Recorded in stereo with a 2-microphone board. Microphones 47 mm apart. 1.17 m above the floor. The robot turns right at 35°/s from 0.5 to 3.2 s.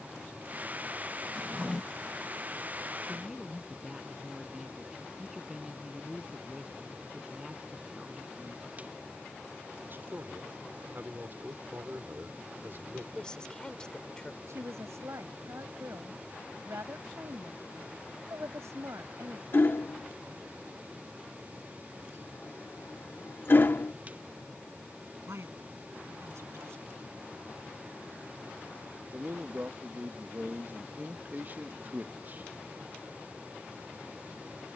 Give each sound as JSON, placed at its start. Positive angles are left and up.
{"t": 1.4, "sound": "a drawer", "side_deg": 15}
{"t": 3.0, "sound": "a man speaking", "side_deg": -5}
{"t": 9.9, "sound": "a man speaking", "side_deg": -45}
{"t": 13.2, "sound": "a woman speaking", "side_deg": 15}
{"t": 14.5, "sound": "a woman speaking", "side_deg": -80}
{"t": 19.5, "sound": "hammering", "side_deg": 50}
{"t": 25.2, "sound": "a man speaking", "side_deg": -65}
{"t": 29.1, "sound": "a man speaking", "side_deg": -40}